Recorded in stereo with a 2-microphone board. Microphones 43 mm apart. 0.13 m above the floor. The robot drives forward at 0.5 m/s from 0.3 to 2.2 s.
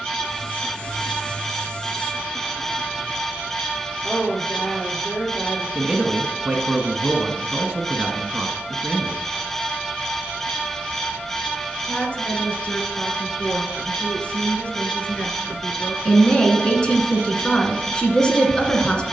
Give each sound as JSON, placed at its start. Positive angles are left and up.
{"t": 4.0, "sound": "a woman speaking", "side_deg": 65, "distance_m": 3.5}
{"t": 5.8, "sound": "a man speaking", "side_deg": -20, "distance_m": 1.2}
{"t": 11.8, "sound": "a woman speaking", "side_deg": 30, "distance_m": 2.0}
{"t": 16.1, "sound": "a woman speaking", "side_deg": 25, "distance_m": 1.8}